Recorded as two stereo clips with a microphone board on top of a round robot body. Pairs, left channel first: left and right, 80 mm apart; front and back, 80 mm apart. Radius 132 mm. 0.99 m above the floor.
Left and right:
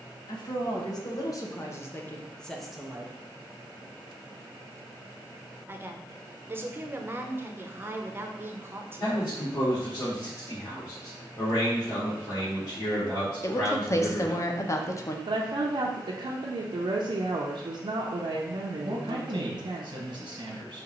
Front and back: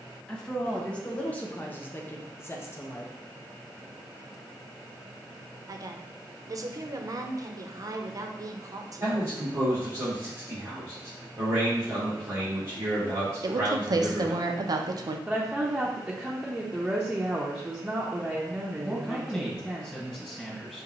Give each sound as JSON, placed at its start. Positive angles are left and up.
{"t": 0.3, "sound": "a woman speaking", "azimuth_deg": 80, "distance_m": 1.4}
{"t": 5.7, "sound": "a woman speaking", "azimuth_deg": -150, "distance_m": 0.7}
{"t": 9.0, "sound": "a man speaking", "azimuth_deg": 125, "distance_m": 2.0}
{"t": 13.4, "sound": "a woman speaking", "azimuth_deg": 140, "distance_m": 0.6}
{"t": 15.3, "sound": "a woman speaking", "azimuth_deg": -100, "distance_m": 0.6}
{"t": 18.8, "sound": "a man speaking", "azimuth_deg": -80, "distance_m": 1.4}